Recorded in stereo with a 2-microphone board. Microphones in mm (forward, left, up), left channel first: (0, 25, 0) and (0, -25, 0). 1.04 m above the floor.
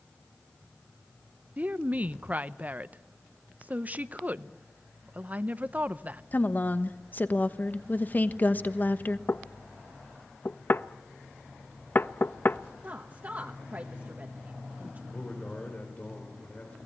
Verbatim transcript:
"Dear me," cried Barrett. "So she could. Well, I never thought of that." "Come along," said Lawford, with a faint gust of laughter. "Stop, stop," cried Mister Redmayne. "Beauregard at dawn, perhaps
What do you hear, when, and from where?
1.6 s a woman speaking: 30° right (ahead or behind), 0.7 m
6.3 s a woman speaking: 35° left (ahead or behind), 1.1 m
9.3 s knocking: 45° left (ahead or behind), 0.6 m
12.8 s a woman speaking: 40° right (ahead or behind), 1.4 m
15.1 s a man speaking: 30° left (ahead or behind), 3.5 m